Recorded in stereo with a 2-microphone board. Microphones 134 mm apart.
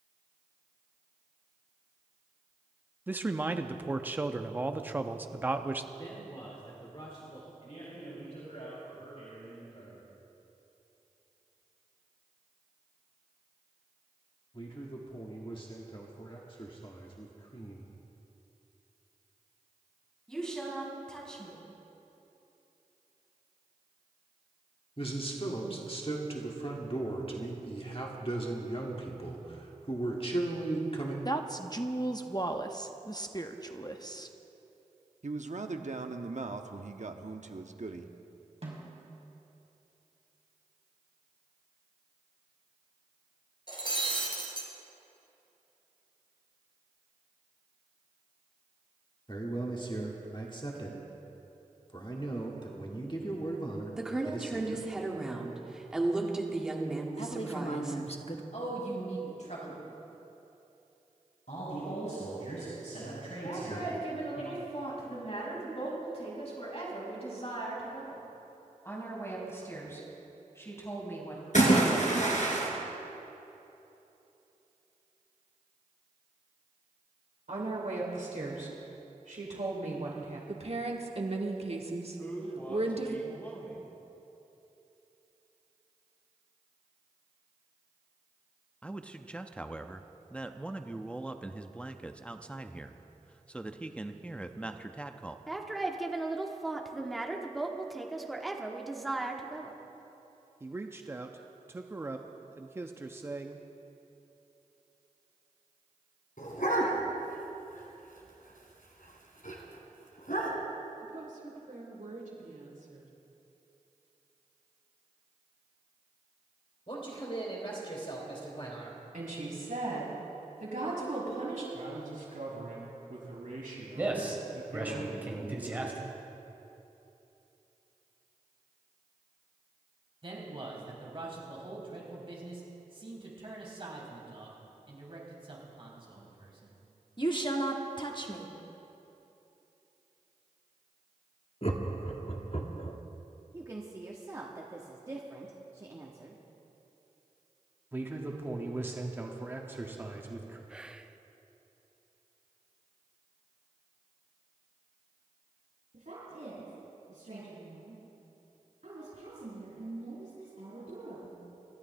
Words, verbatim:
This reminded the poor children of all the troubles about which Missus Phillips stepped to the front door to meet the half dozen young people who were cheerily coming. That's Jules Wallace, the spiritualist. He was rather down in the mouth when he got home to his goody. Very well, monsieur. I accept it. For I know that when you give your word of honor... The colonel turned his head around and looked at the young man with surprise. Oh, you needn't trouble. All the old soldiers set up trades here. After I've given a little thought to the matter, the boat will take us wherever we desire to go. On our way up the stairs, she told me what... On our way up the stairs, she told me what had happened. The parents, in many cases, were in different... I would suggest, however, that one of you roll up in his blankets outside here, so that he can hear if Master Tad calls. After I have given a little thought to the matter, the boat will take us wherever we desire to go. He reached out, took her up, and kissed her, saying... Won't you come in and rest yourself, Mister Glenarm? And she said, the gods will punish them. I was discovering with Horatio. Yes, Gresham became enthusiastic. Then it was that the rush of the whole dreadful business seemed to turn aside from the dog and direct itself upon his own person. You shall not touch me. You can see yourself that this is different, she answered. Later, the pony was sent out for exercise with... The fact is, the stranger began, I was passing here and noticed this outer door open.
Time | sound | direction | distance
3.1 | a man speaking | 15° right (ahead or behind) | 0.7 m
6.0 | a man speaking | 35° left (ahead or behind) | 1.9 m
7.6 | a man speaking | 60° left (ahead or behind) | 4 m
14.5 | a man speaking | 40° left (ahead or behind) | 1.3 m
20.3 | a woman speaking | 5° left (ahead or behind) | 4 m
25.0 | a man speaking | 40° left (ahead or behind) | 1.8 m
31.2 | a woman speaking | 30° left (ahead or behind) | 0.7 m
35.2 | a man speaking | 60° right (ahead or behind) | 0.9 m
38.6 | a snare drum | 50° right (ahead or behind) | 3.5 m
43.7 | breaking glass | 35° left (ahead or behind) | 2 m
49.3 | a man speaking | 35° left (ahead or behind) | 1.6 m
54.0 | a woman speaking | 5° right (ahead or behind) | 1.8 m
57.2 | a woman speaking | 45° left (ahead or behind) | 1.1 m
58.5 | a woman speaking | 60° left (ahead or behind) | 4 m
61.5 | a man speaking | 65° left (ahead or behind) | 4.5 m
63.4 | a woman speaking | 50° left (ahead or behind) | 5 m
68.8 | a woman speaking | 20° left (ahead or behind) | 4 m
71.5 | a splash | 60° left (ahead or behind) | 3 m
77.5 | a woman speaking | 65° right (ahead or behind) | 2 m
80.5 | a woman speaking | 50° right (ahead or behind) | 1.4 m
82.2 | a man speaking | 15° left (ahead or behind) | 4.5 m
88.8 | a man speaking | 10° left (ahead or behind) | 0.6 m
95.5 | a woman speaking | centre (ahead or behind) | 1.3 m
100.6 | a man speaking | 15° right (ahead or behind) | 0.6 m
106.4 | a dog barking | 75° left (ahead or behind) | 2 m
111.0 | a woman speaking | 70° right (ahead or behind) | 3 m
116.9 | a man speaking | 45° left (ahead or behind) | 3 m
119.1 | a woman speaking | 75° right (ahead or behind) | 5.5 m
121.7 | a man speaking | 80° right | 5 m
124.0 | a man speaking | 10° right (ahead or behind) | 2.5 m
130.2 | a man speaking | 40° right (ahead or behind) | 4 m
137.2 | a woman speaking | 35° left (ahead or behind) | 1.3 m
141.6 | laughter | 45° left (ahead or behind) | 1.1 m
143.5 | a woman speaking | 20° right (ahead or behind) | 1.2 m
147.9 | a man speaking | 15° right (ahead or behind) | 1.6 m
150.7 | whispering | 5° right (ahead or behind) | 0.7 m
155.9 | a woman speaking | 65° right (ahead or behind) | 6 m